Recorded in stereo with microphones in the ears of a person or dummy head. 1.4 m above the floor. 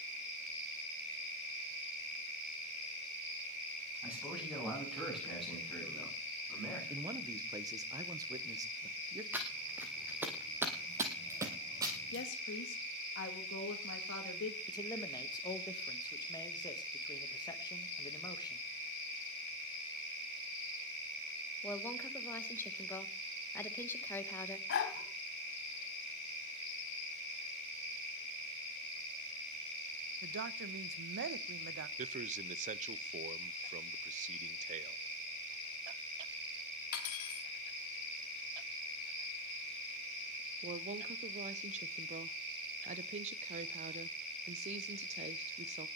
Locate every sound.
4.0 s a man speaking: 5° right (ahead or behind), 9.5 m; by 6.8 s 10° left (ahead or behind), 10.5 m
6.9 s a man speaking: 20° right (ahead or behind), 1.3 m
9.3 s footsteps: 5° right (ahead or behind), 3 m; by 12.2 s 15° right (ahead or behind), 1.4 m
12.1 s a woman speaking: 70° left (ahead or behind), 2 m
14.7 s a man speaking: 20° left (ahead or behind), 1.8 m
21.6 s a woman speaking: 15° left (ahead or behind), 1.8 m
24.7 s a dog barking: 60° left (ahead or behind), 4 m
30.2 s a woman speaking: 60° right (ahead or behind), 1.1 m
32.0 s a man speaking: 40° right (ahead or behind), 0.7 m
36.9 s cutlery clinking: 55° left (ahead or behind), 1.5 m
40.6 s a woman speaking: 40° right (ahead or behind), 0.8 m